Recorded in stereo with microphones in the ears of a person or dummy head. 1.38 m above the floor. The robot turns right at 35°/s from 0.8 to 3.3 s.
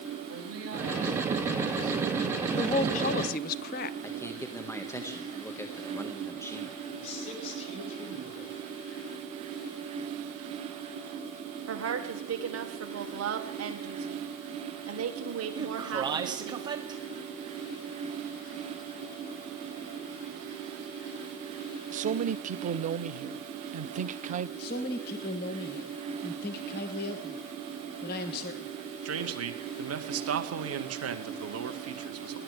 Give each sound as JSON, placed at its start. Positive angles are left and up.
{"t": 0.3, "sound": "a woman speaking", "azimuth_deg": -95, "distance_m": 5.0}
{"t": 2.6, "sound": "a woman speaking", "side_deg": 30, "distance_m": 0.6}
{"t": 4.0, "sound": "a man speaking", "side_deg": 10, "distance_m": 1.7}
{"t": 7.0, "sound": "a man speaking", "side_deg": 40, "distance_m": 5.5}
{"t": 11.7, "sound": "a woman speaking", "side_deg": -80, "distance_m": 2.5}
{"t": 15.6, "sound": "a man speaking", "side_deg": -25, "distance_m": 1.6}
{"t": 21.9, "sound": "a man speaking", "side_deg": -40, "distance_m": 0.6}
{"t": 24.6, "sound": "a man speaking", "side_deg": 55, "distance_m": 1.1}
{"t": 29.1, "sound": "a man speaking", "side_deg": -80, "distance_m": 1.7}